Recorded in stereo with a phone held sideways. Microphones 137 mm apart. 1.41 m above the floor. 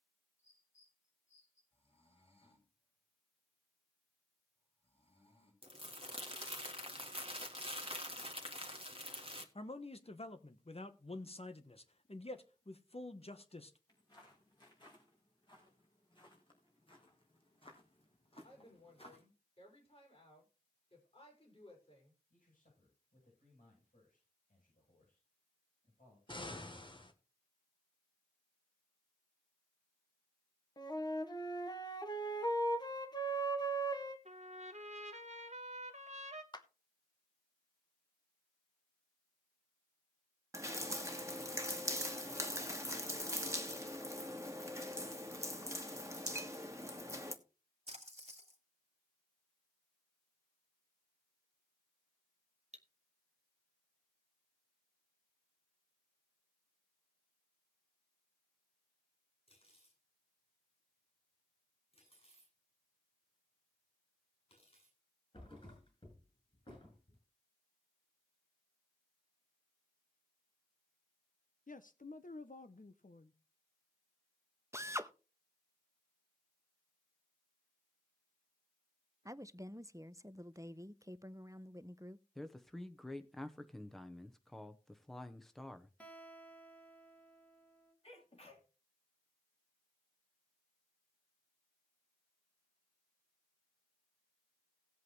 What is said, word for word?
Harmonious development without one-sidedness, and yet with full justice. I've been wondering, every time out, if I could do a thing. Eat your supper with a free mind first, answered the horse, and follow. Yes, the mother of Ogdenforn. I wish Ben was here, said little Davy, capering around the Whitney group. They're the three great African diamonds called the Flying Star.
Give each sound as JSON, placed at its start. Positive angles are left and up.
{"t": 0.4, "sound": "a bird", "side_deg": 60, "distance_m": 5.0}
{"t": 1.7, "sound": "snoring", "side_deg": 45, "distance_m": 5.5}
{"t": 5.6, "sound": "crumpling", "side_deg": -45, "distance_m": 1.5}
{"t": 9.6, "sound": "a man speaking", "side_deg": 50, "distance_m": 1.1}
{"t": 13.9, "sound": "footsteps", "side_deg": 35, "distance_m": 5.0}
{"t": 18.4, "sound": "a woman speaking", "side_deg": 45, "distance_m": 5.5}
{"t": 22.3, "sound": "a man speaking", "side_deg": 85, "distance_m": 9.5}
{"t": 26.3, "sound": "an explosion", "side_deg": 35, "distance_m": 1.3}
{"t": 30.8, "sound": "a flute", "side_deg": 30, "distance_m": 1.3}
{"t": 34.2, "sound": "a trumpet", "side_deg": -55, "distance_m": 1.3}
{"t": 36.5, "sound": "a clap", "side_deg": 30, "distance_m": 1.1}
{"t": 40.5, "sound": "dripping", "side_deg": -20, "distance_m": 1.2}
{"t": 46.4, "sound": "a clink", "side_deg": -20, "distance_m": 0.6}
{"t": 47.9, "sound": "a splash", "side_deg": -50, "distance_m": 1.9}
{"t": 52.7, "sound": "cutlery clinking", "side_deg": -55, "distance_m": 1.1}
{"t": 59.5, "sound": "cutlery clinking", "side_deg": 50, "distance_m": 9.0}
{"t": 65.3, "sound": "a thud", "side_deg": 45, "distance_m": 6.0}
{"t": 71.7, "sound": "a man speaking", "side_deg": 80, "distance_m": 0.7}
{"t": 74.7, "sound": "a drill", "side_deg": -20, "distance_m": 0.7}
{"t": 79.2, "sound": "a woman speaking", "side_deg": -25, "distance_m": 0.5}
{"t": 82.3, "sound": "a man speaking", "side_deg": 0, "distance_m": 0.9}
{"t": 86.0, "sound": "a guitar", "side_deg": 10, "distance_m": 2.0}
{"t": 88.0, "sound": "a sneeze", "side_deg": 45, "distance_m": 3.0}